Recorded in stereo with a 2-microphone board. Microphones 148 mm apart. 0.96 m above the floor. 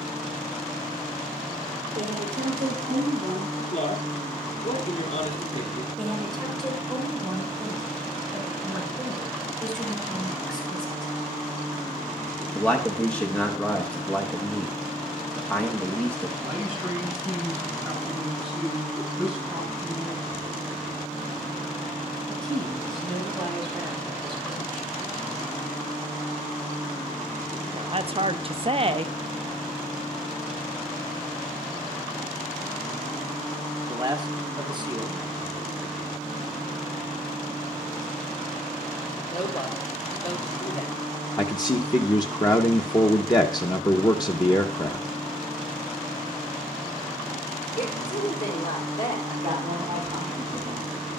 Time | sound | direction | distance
1.9 | a woman speaking | 55° right (ahead or behind) | 2.5 m
3.7 | a man speaking | 55° left (ahead or behind) | 2 m
6.0 | a woman speaking | 5° left (ahead or behind) | 4.5 m
12.6 | a man speaking | 10° left (ahead or behind) | 1.1 m
16.4 | a man speaking | 5° right (ahead or behind) | 6 m
22.3 | a woman speaking | 5° left (ahead or behind) | 6.5 m
27.7 | a woman speaking | 40° right (ahead or behind) | 0.5 m
33.9 | a man speaking | 30° right (ahead or behind) | 0.9 m
39.3 | a woman speaking | 55° left (ahead or behind) | 2 m
41.4 | a man speaking | 30° left (ahead or behind) | 0.6 m
47.8 | a woman speaking | 75° left (ahead or behind) | 3.5 m
49.3 | a man speaking | 25° right (ahead or behind) | 6 m